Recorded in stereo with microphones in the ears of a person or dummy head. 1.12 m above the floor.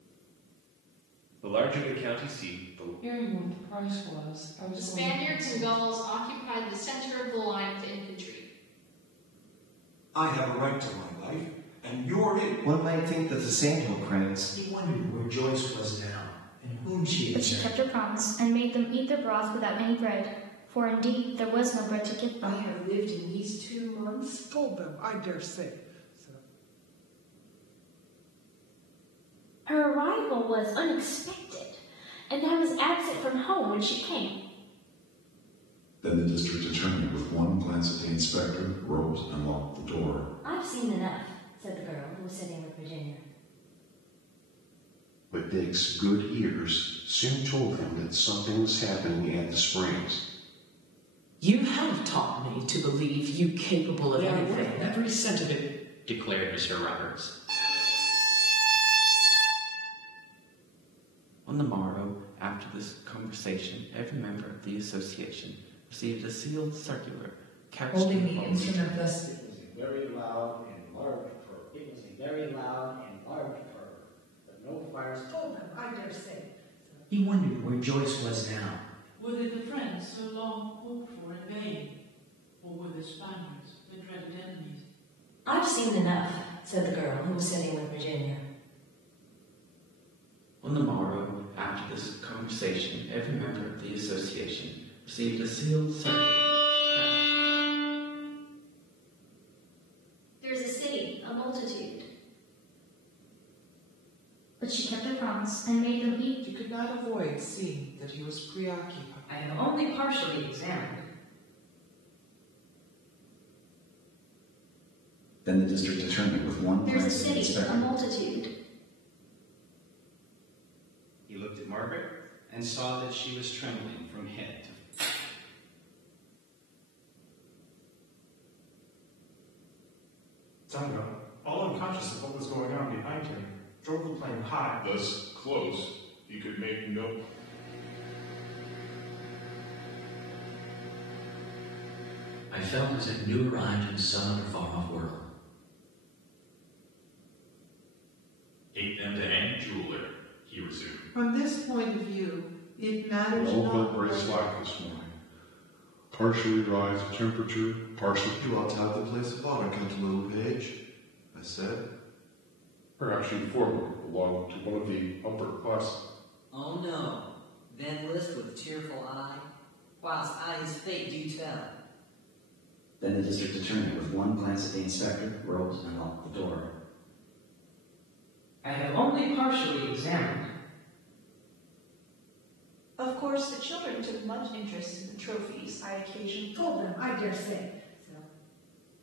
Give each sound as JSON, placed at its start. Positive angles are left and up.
{"t": 1.4, "sound": "a man speaking", "side_deg": -45, "distance_m": 0.7}
{"t": 3.0, "sound": "a woman speaking", "side_deg": 30, "distance_m": 1.2}
{"t": 4.8, "sound": "a woman speaking", "side_deg": 35, "distance_m": 1.4}
{"t": 10.2, "sound": "a man speaking", "side_deg": 85, "distance_m": 1.8}
{"t": 12.6, "sound": "a man speaking", "side_deg": -50, "distance_m": 1.2}
{"t": 14.6, "sound": "a man speaking", "side_deg": 55, "distance_m": 1.5}
{"t": 17.3, "sound": "a woman speaking", "side_deg": -50, "distance_m": 0.6}
{"t": 22.4, "sound": "a woman speaking", "side_deg": 80, "distance_m": 1.9}
{"t": 24.5, "sound": "a woman speaking", "side_deg": -80, "distance_m": 0.5}
{"t": 29.7, "sound": "a woman speaking", "side_deg": 20, "distance_m": 0.5}
{"t": 36.0, "sound": "a man speaking", "side_deg": 70, "distance_m": 1.9}
{"t": 40.4, "sound": "a woman speaking", "side_deg": 5, "distance_m": 0.7}
{"t": 45.3, "sound": "a man speaking", "side_deg": 35, "distance_m": 0.6}
{"t": 51.4, "sound": "a woman speaking", "side_deg": -80, "distance_m": 0.8}
{"t": 54.1, "sound": "a man speaking", "side_deg": 25, "distance_m": 0.7}
{"t": 57.5, "sound": "a violin", "side_deg": -25, "distance_m": 1.2}
{"t": 61.5, "sound": "a man speaking", "side_deg": -80, "distance_m": 0.5}
{"t": 67.9, "sound": "a woman speaking", "side_deg": 10, "distance_m": 1.3}
{"t": 69.2, "sound": "a man speaking", "side_deg": 80, "distance_m": 1.1}
{"t": 71.7, "sound": "a man speaking", "side_deg": 55, "distance_m": 1.2}
{"t": 75.3, "sound": "a woman speaking", "side_deg": 15, "distance_m": 1.4}
{"t": 77.1, "sound": "a man speaking", "side_deg": -50, "distance_m": 0.6}
{"t": 79.2, "sound": "a woman speaking", "side_deg": 90, "distance_m": 1.8}
{"t": 85.5, "sound": "a woman speaking", "side_deg": 60, "distance_m": 1.9}
{"t": 90.6, "sound": "a man speaking", "side_deg": -30, "distance_m": 1.1}
{"t": 96.0, "sound": "a violin", "side_deg": 10, "distance_m": 1.5}
{"t": 100.4, "sound": "a woman speaking", "side_deg": 65, "distance_m": 1.9}
{"t": 104.6, "sound": "a woman speaking", "side_deg": 20, "distance_m": 0.5}
{"t": 106.4, "sound": "a woman speaking", "side_deg": 15, "distance_m": 0.8}
{"t": 109.3, "sound": "a man speaking", "side_deg": 75, "distance_m": 1.6}
{"t": 115.5, "sound": "a man speaking", "side_deg": 45, "distance_m": 0.8}
{"t": 116.9, "sound": "a woman speaking", "side_deg": 60, "distance_m": 0.9}
{"t": 121.3, "sound": "a man speaking", "side_deg": -40, "distance_m": 0.9}
{"t": 124.9, "sound": "keys jangling", "side_deg": -55, "distance_m": 0.7}
{"t": 130.7, "sound": "a man speaking", "side_deg": 65, "distance_m": 1.6}
{"t": 134.8, "sound": "a man speaking", "side_deg": 75, "distance_m": 1.6}
{"t": 137.2, "sound": "a microwave", "side_deg": 55, "distance_m": 1.6}
{"t": 142.5, "sound": "a man speaking", "side_deg": 60, "distance_m": 1.5}
{"t": 148.8, "sound": "a man speaking", "side_deg": 55, "distance_m": 2.0}
{"t": 151.2, "sound": "a woman speaking", "side_deg": 70, "distance_m": 1.2}
{"t": 153.3, "sound": "a man speaking", "side_deg": 20, "distance_m": 0.7}
{"t": 158.4, "sound": "a man speaking", "side_deg": 65, "distance_m": 0.8}
{"t": 163.0, "sound": "a man speaking", "side_deg": 35, "distance_m": 0.7}
{"t": 166.5, "sound": "a man speaking", "side_deg": 75, "distance_m": 1.4}
{"t": 173.0, "sound": "a man speaking", "side_deg": 80, "distance_m": 1.9}
{"t": 178.6, "sound": "a man speaking", "side_deg": 45, "distance_m": 1.8}
{"t": 183.0, "sound": "a woman speaking", "side_deg": -20, "distance_m": 1.0}
{"t": 186.6, "sound": "a woman speaking", "side_deg": 75, "distance_m": 1.0}